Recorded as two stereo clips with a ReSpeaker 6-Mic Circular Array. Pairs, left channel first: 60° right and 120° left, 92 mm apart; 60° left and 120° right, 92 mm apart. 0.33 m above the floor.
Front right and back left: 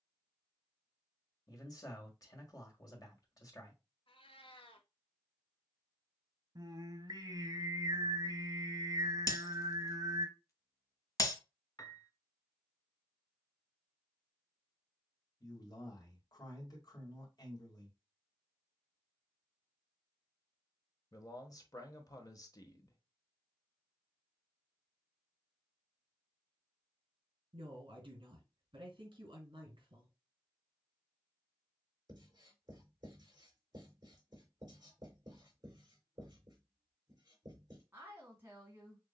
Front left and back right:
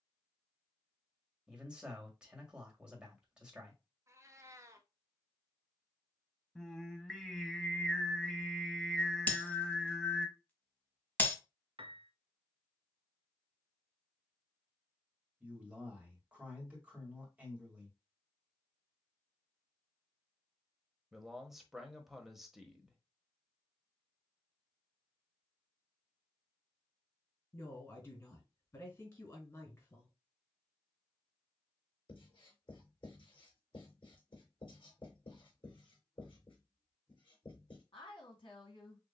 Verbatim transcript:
Even so, ten o'clock was about to strike. "You lie," cried the colonel angrily. Milon sprang upon his steed. "No, I do not, but I think you unmindful." "I'll tell you.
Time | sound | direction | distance
1.5 | a man speaking | 45° right | 1.6 m
4.1 | a cat meowing | 65° right | 0.7 m
6.5 | singing | 140° left | 1.0 m
9.3 | breaking glass | 10° right | 1.2 m
11.8 | a piano | 110° right | 0.7 m
15.4 | a man speaking | 55° right | 1.8 m
21.1 | a man speaking | 35° right | 1.1 m
27.5 | a woman speaking | 110° left | 2 m
32.1 | writing | 75° left | 3.5 m
37.9 | a woman speaking | 55° left | 3 m